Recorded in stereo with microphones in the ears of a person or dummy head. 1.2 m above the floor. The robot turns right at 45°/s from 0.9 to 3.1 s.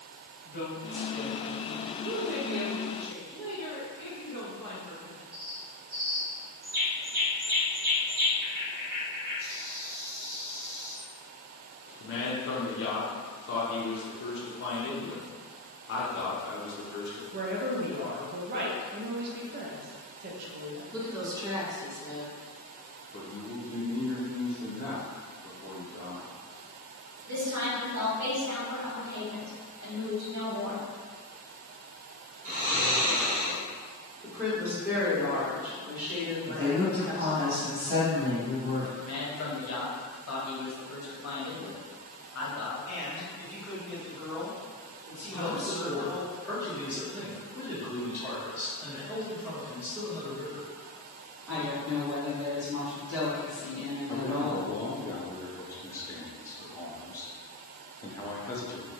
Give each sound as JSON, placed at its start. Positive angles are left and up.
{"t": 0.5, "sound": "a woman speaking", "azimuth_deg": 135, "distance_m": 0.8}
{"t": 2.0, "sound": "a woman speaking", "azimuth_deg": -30, "distance_m": 1.0}
{"t": 5.3, "sound": "a bird", "side_deg": -45, "distance_m": 0.8}
{"t": 12.0, "sound": "a man speaking", "side_deg": 60, "distance_m": 0.6}
{"t": 17.3, "sound": "a woman speaking", "side_deg": -50, "distance_m": 0.5}
{"t": 20.9, "sound": "a woman speaking", "side_deg": -15, "distance_m": 0.7}
{"t": 23.1, "sound": "a man speaking", "side_deg": 45, "distance_m": 0.9}
{"t": 27.3, "sound": "a woman speaking", "side_deg": -85, "distance_m": 1.1}
{"t": 32.5, "sound": "snoring", "side_deg": -40, "distance_m": 1.0}
{"t": 34.2, "sound": "a woman speaking", "side_deg": -10, "distance_m": 1.2}
{"t": 36.5, "sound": "a woman speaking", "side_deg": -30, "distance_m": 1.3}
{"t": 39.0, "sound": "a man speaking", "side_deg": 75, "distance_m": 0.8}
{"t": 42.9, "sound": "a man speaking", "side_deg": -5, "distance_m": 1.4}
{"t": 45.3, "sound": "a man speaking", "side_deg": 15, "distance_m": 1.3}
{"t": 51.5, "sound": "a woman speaking", "side_deg": -5, "distance_m": 1.1}
{"t": 54.1, "sound": "a man speaking", "side_deg": 15, "distance_m": 0.5}